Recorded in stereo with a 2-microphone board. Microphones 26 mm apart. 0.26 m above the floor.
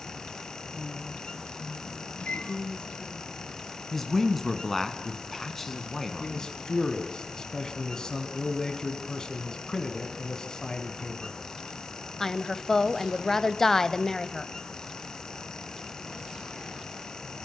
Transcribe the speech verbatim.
His wings were black with patches of white on He them. was furious, especially as some ill-natured person has printed it in a society paper. I am her foe and would rather die than marry her.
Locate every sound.
0.7 s a woman speaking: 60° left (ahead or behind), 6.5 m; by 3.2 s 40° left (ahead or behind), 6.5 m
2.2 s a microwave: 65° left (ahead or behind), 2 m
3.9 s a man speaking: 5° left (ahead or behind), 2.5 m
6.2 s a man speaking: 25° left (ahead or behind), 3 m
12.2 s a woman speaking: 15° left (ahead or behind), 1.0 m